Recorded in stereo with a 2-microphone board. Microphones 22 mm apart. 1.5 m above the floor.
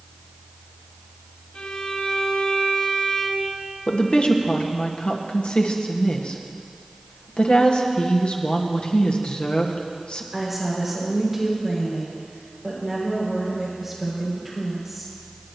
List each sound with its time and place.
1.5 s a violin: 80° left, 3 m
3.9 s a woman speaking: 60° left (ahead or behind), 1.7 m
10.3 s a woman speaking: 10° right (ahead or behind), 6 m